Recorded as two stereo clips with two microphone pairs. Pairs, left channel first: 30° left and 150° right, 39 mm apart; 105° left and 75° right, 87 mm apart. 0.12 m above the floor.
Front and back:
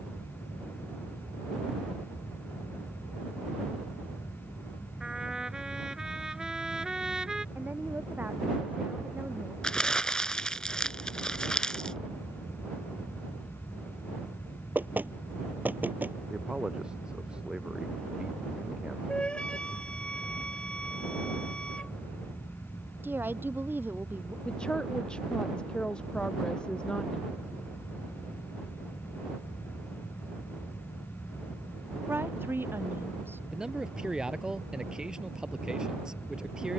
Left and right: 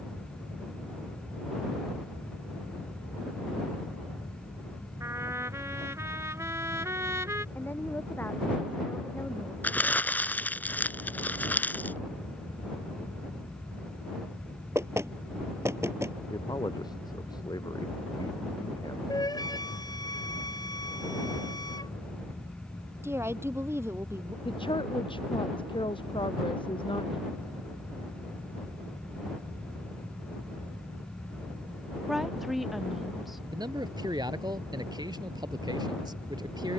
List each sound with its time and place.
5.0 s a trumpet: 90° right
7.5 s a woman speaking: 175° left
9.6 s crumpling: 75° left
14.8 s knocking: 125° right
16.3 s a man speaking: 145° left
19.1 s a flute: 85° left
23.0 s a woman speaking: 130° right
24.4 s a woman speaking: 100° left
32.1 s a woman speaking: 160° right
33.5 s a man speaking: 80° right